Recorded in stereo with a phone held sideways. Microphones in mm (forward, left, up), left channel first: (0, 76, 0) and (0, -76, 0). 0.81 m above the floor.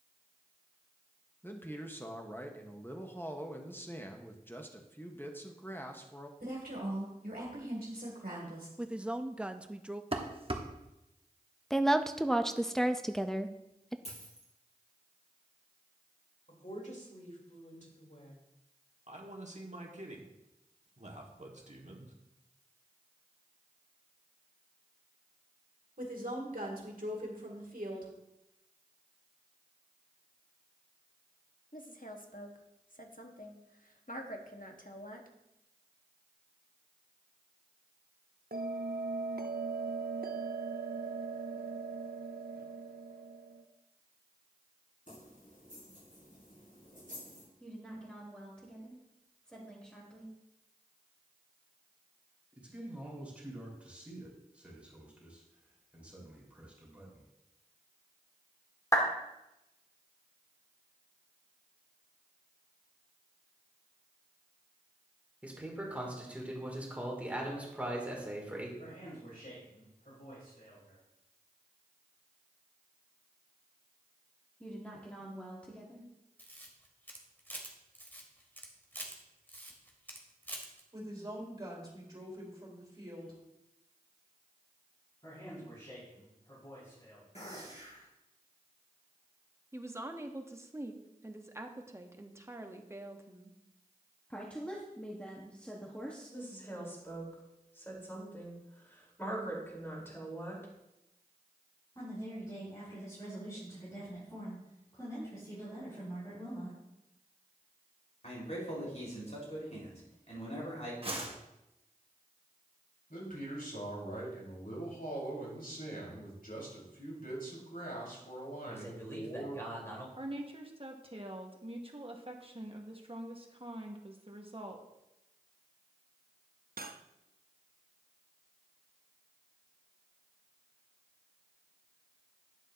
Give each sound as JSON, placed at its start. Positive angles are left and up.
{"t": 1.4, "sound": "a man speaking", "side_deg": 15, "distance_m": 0.9}
{"t": 6.4, "sound": "a woman speaking", "side_deg": -75, "distance_m": 2.0}
{"t": 8.8, "sound": "a woman speaking", "side_deg": -5, "distance_m": 0.5}
{"t": 10.1, "sound": "dishes clattering", "side_deg": -35, "distance_m": 1.0}
{"t": 11.7, "sound": "a woman speaking", "side_deg": 5, "distance_m": 0.5}
{"t": 14.1, "sound": "a dropped coin", "side_deg": 45, "distance_m": 4.0}
{"t": 16.5, "sound": "a woman speaking", "side_deg": 50, "distance_m": 3.0}
{"t": 19.1, "sound": "a man speaking", "side_deg": -50, "distance_m": 1.6}
{"t": 26.0, "sound": "a woman speaking", "side_deg": -65, "distance_m": 2.0}
{"t": 31.7, "sound": "a woman speaking", "side_deg": 65, "distance_m": 1.3}
{"t": 38.5, "sound": "a bell", "side_deg": -80, "distance_m": 0.7}
{"t": 45.1, "sound": "keys jangling", "side_deg": 60, "distance_m": 5.5}
{"t": 47.6, "sound": "a woman speaking", "side_deg": 5, "distance_m": 3.5}
{"t": 52.5, "sound": "a man speaking", "side_deg": -10, "distance_m": 3.5}
{"t": 58.9, "sound": "a clap", "side_deg": 20, "distance_m": 1.8}
{"t": 65.4, "sound": "a man speaking", "side_deg": -10, "distance_m": 2.5}
{"t": 68.8, "sound": "a man speaking", "side_deg": 70, "distance_m": 3.5}
{"t": 74.6, "sound": "a woman speaking", "side_deg": 10, "distance_m": 1.5}
{"t": 76.4, "sound": "a camera shutter", "side_deg": 10, "distance_m": 1.5}
{"t": 80.9, "sound": "a woman speaking", "side_deg": -25, "distance_m": 3.5}
{"t": 85.2, "sound": "a man speaking", "side_deg": 30, "distance_m": 5.5}
{"t": 87.3, "sound": "a gunshot", "side_deg": 45, "distance_m": 4.0}
{"t": 89.7, "sound": "a woman speaking", "side_deg": -15, "distance_m": 0.9}
{"t": 94.3, "sound": "a woman speaking", "side_deg": 10, "distance_m": 1.1}
{"t": 96.3, "sound": "a woman speaking", "side_deg": 15, "distance_m": 3.5}
{"t": 102.0, "sound": "a woman speaking", "side_deg": 25, "distance_m": 6.0}
{"t": 108.2, "sound": "a man speaking", "side_deg": 50, "distance_m": 4.0}
{"t": 111.0, "sound": "a whoosh", "side_deg": -35, "distance_m": 1.2}
{"t": 113.1, "sound": "a man speaking", "side_deg": 70, "distance_m": 4.5}
{"t": 118.7, "sound": "a man speaking", "side_deg": 15, "distance_m": 3.5}
{"t": 120.2, "sound": "a woman speaking", "side_deg": -35, "distance_m": 1.2}
{"t": 126.8, "sound": "cutlery clinking", "side_deg": -75, "distance_m": 0.5}